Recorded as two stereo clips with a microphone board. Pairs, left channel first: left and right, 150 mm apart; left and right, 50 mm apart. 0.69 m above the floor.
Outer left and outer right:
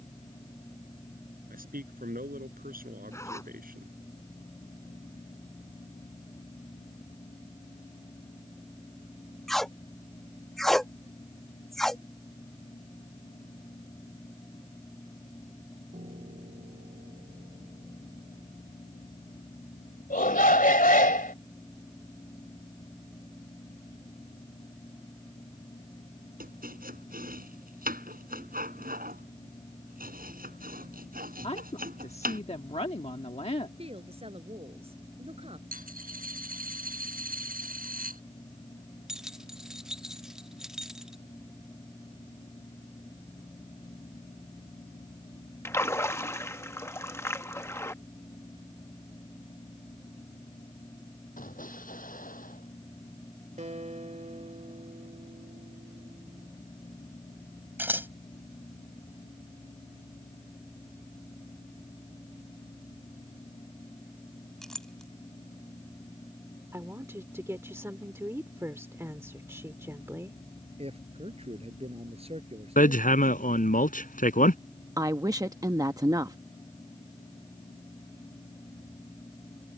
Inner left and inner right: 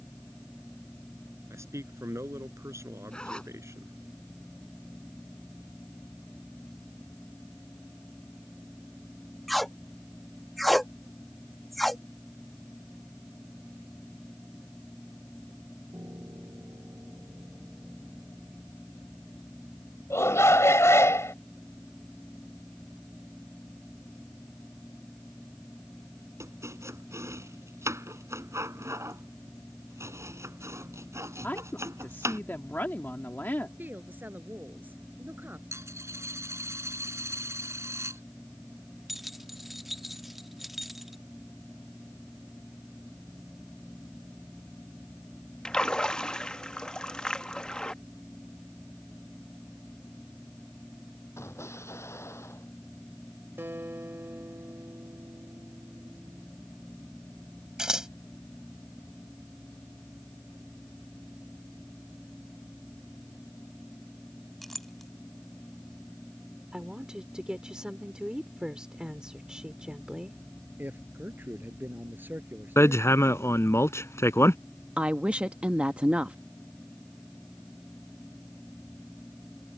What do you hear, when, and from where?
1.5 s a man speaking: 75° right (ahead or behind)
3.1 s a zipper: 20° left (ahead or behind)
9.5 s tape being pulled: centre (ahead or behind)
15.9 s a piano: 65° right (ahead or behind)
20.1 s a shout: 70° left (ahead or behind)
26.4 s chopping: 75° right (ahead or behind)
31.4 s a woman speaking: 45° left (ahead or behind)
33.8 s a woman speaking: 40° right (ahead or behind)
35.7 s a dropped coin: 75° right (ahead or behind)
39.1 s keys jangling: 5° right (ahead or behind)
45.6 s a splash: 15° left (ahead or behind)
51.4 s an explosion: 65° left (ahead or behind)
53.6 s a guitar: 50° right (ahead or behind)
57.8 s scissors: 15° right (ahead or behind)
64.6 s a clink: 5° left (ahead or behind)
66.7 s a woman speaking: 20° right (ahead or behind)
70.8 s a man speaking: 45° right (ahead or behind)
72.8 s hammering: 65° left (ahead or behind)
75.0 s a woman speaking: 25° right (ahead or behind)